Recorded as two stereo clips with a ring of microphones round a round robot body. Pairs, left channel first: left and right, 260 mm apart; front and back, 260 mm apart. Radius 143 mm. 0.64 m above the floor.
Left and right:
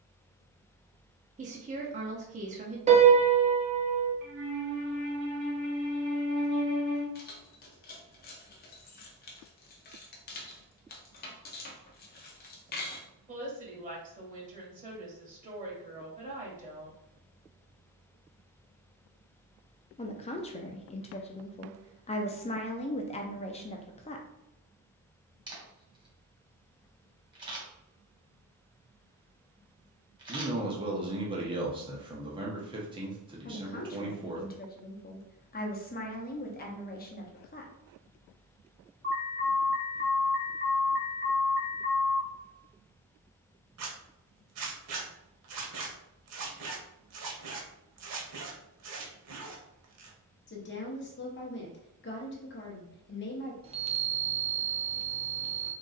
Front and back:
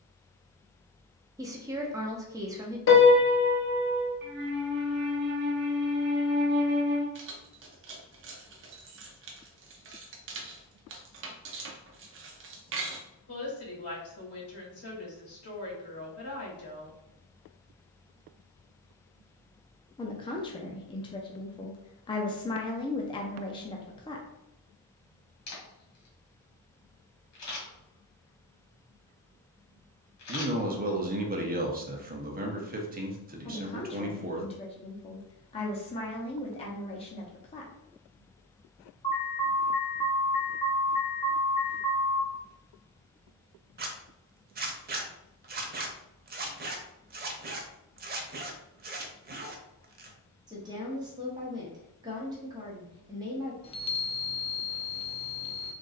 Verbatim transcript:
He secured Arnold's case from his Felicity likes the winter and so does the story girl, but I don't. On the contrary, interrupted Wingfold, I was smiling with admiration at your clap. You know as well as anybody else that from November fifteenth to On the December contrary, twenty-fourth, interrupted Wingfold, I was smiling with admiration at your clap. So down the slope I went, got into the garden, and made my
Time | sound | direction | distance
1.4 | a woman speaking | 115° right | 0.6 m
2.9 | a piano | 30° right | 1.0 m
4.2 | a flute | 135° right | 0.7 m
7.2 | keys jangling | 140° left | 0.6 m
13.3 | a woman speaking | 30° right | 2.0 m
20.0 | a woman speaking | 50° left | 0.6 m
25.5 | a camera shutter | 20° right | 1.7 m
30.3 | a man speaking | 150° right | 0.8 m
33.4 | a woman speaking | 55° left | 0.9 m
39.0 | an alarm | 60° right | 1.9 m
43.8 | a zipper | 125° right | 0.7 m
50.5 | a woman speaking | 110° left | 1.0 m
53.6 | a chime | 45° right | 0.5 m